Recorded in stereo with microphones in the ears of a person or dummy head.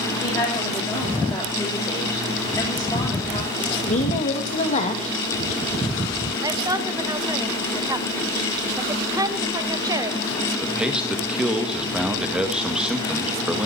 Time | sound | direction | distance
0.2 | a woman speaking | 20° left (ahead or behind) | 3.5 m
3.9 | a woman speaking | 40° left (ahead or behind) | 2.5 m
6.4 | a woman speaking | 15° right (ahead or behind) | 1.3 m
10.6 | a man speaking | centre (ahead or behind) | 1.9 m